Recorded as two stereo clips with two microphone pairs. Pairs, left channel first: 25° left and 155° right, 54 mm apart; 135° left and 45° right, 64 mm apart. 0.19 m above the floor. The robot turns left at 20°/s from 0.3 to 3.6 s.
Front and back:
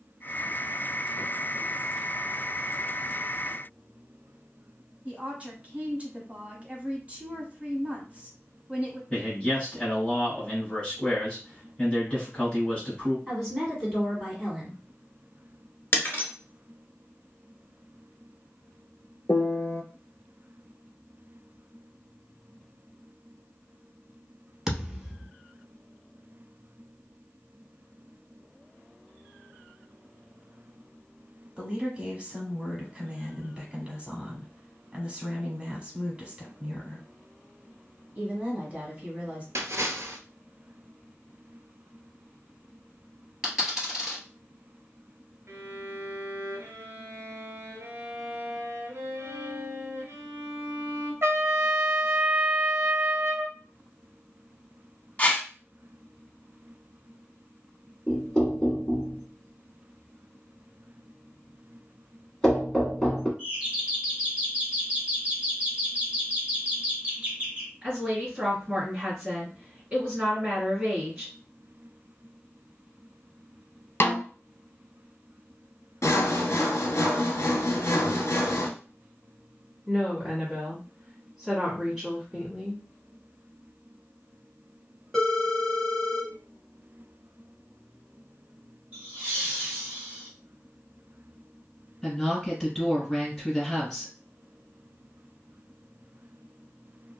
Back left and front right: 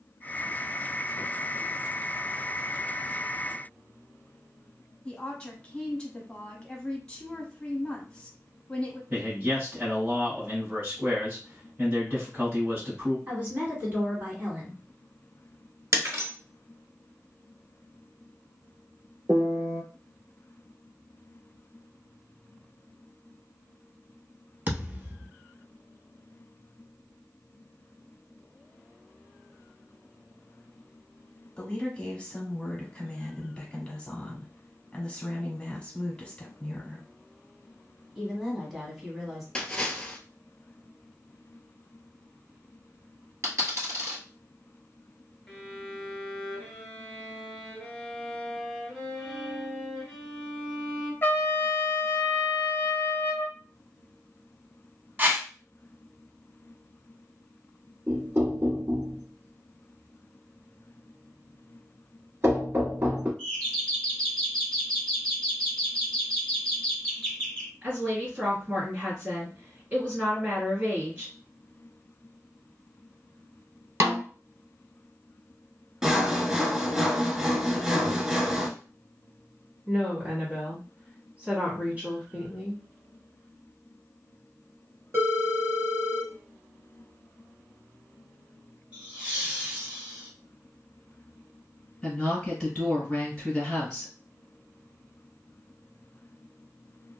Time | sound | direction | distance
5.0 | a woman speaking | 165° right | 1.1 m
9.1 | a man speaking | 25° right | 1.4 m
13.3 | a woman speaking | 60° right | 1.9 m
15.9 | breaking glass | 15° right | 1.2 m
19.3 | a piano | 5° right | 0.6 m
24.7 | a thud | 80° right | 0.7 m
31.6 | a woman speaking | straight behind | 1.0 m
38.1 | a woman speaking | 130° right | 1.2 m
39.5 | a splash | 155° right | 0.5 m
43.4 | a dropped coin | 75° right | 1.8 m
45.5 | a violin | 140° right | 1.0 m
51.2 | a trumpet | 175° right | 0.6 m
55.2 | a whoosh | 20° right | 0.6 m
58.1 | knocking | 45° right | 1.1 m
63.4 | a doorbell | 165° right | 1.5 m
67.8 | a woman speaking | 100° right | 1.7 m
74.0 | a snare drum | 10° right | 0.6 m
76.0 | sawing | 30° left | 0.7 m
79.9 | a woman speaking | 75° right | 1.0 m
85.1 | a phone ringing | 65° right | 1.6 m
88.9 | laughter | 100° right | 1.9 m
92.0 | a woman speaking | 80° left | 1.6 m